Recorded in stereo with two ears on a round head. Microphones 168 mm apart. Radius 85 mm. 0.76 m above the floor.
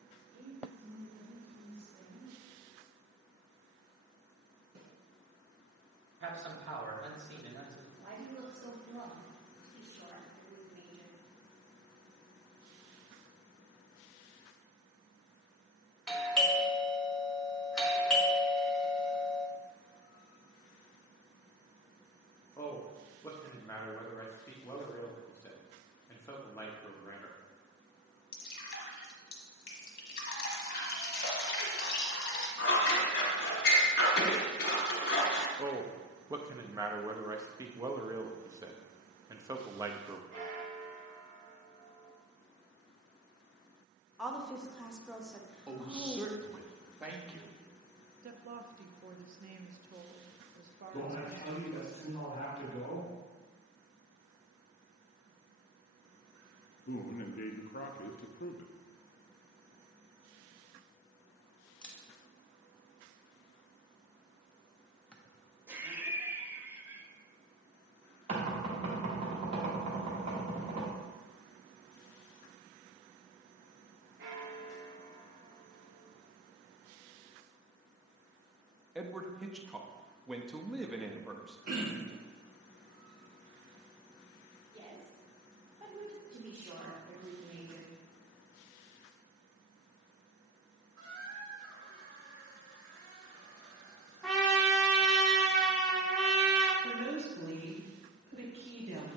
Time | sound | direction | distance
0.3 | a woman speaking | 55° right (ahead or behind) | 2.5 m
4.8 | a snare drum | 55° right (ahead or behind) | 2 m
6.2 | a man speaking | 65° right (ahead or behind) | 2.0 m
8.0 | a woman speaking | 70° right (ahead or behind) | 2 m
9.6 | a woman speaking | 60° right (ahead or behind) | 2 m
16.1 | a doorbell | 5° left (ahead or behind) | 1.5 m
22.6 | a man speaking | 15° left (ahead or behind) | 0.8 m
28.3 | dripping | 50° left (ahead or behind) | 1.1 m
32.6 | scissors | 55° left (ahead or behind) | 1.2 m
35.6 | a man speaking | 20° right (ahead or behind) | 0.6 m
40.3 | a bell | 80° right | 3 m
44.2 | a woman speaking | centre (ahead or behind) | 0.7 m
45.7 | a woman speaking | 5° right (ahead or behind) | 1.0 m
48.2 | a woman speaking | 45° right (ahead or behind) | 0.6 m
50.9 | a man speaking | 30° left (ahead or behind) | 1.6 m
56.9 | a man speaking | 45° left (ahead or behind) | 0.6 m
61.8 | a camera shutter | 5° left (ahead or behind) | 0.6 m
65.7 | laughter | 10° right (ahead or behind) | 0.6 m
68.3 | knocking | 40° right (ahead or behind) | 1.6 m
74.2 | a bell | 60° right (ahead or behind) | 2 m
79.0 | a man speaking | 5° right (ahead or behind) | 0.5 m
81.7 | throat clearing | 50° right (ahead or behind) | 1.3 m
84.7 | a woman speaking | 30° right (ahead or behind) | 1.9 m
86.3 | a woman speaking | 35° right (ahead or behind) | 2.5 m
91.0 | a squeak | 80° right | 2.5 m
94.2 | a trumpet | centre (ahead or behind) | 1.6 m
96.8 | a woman speaking | 80° right | 3 m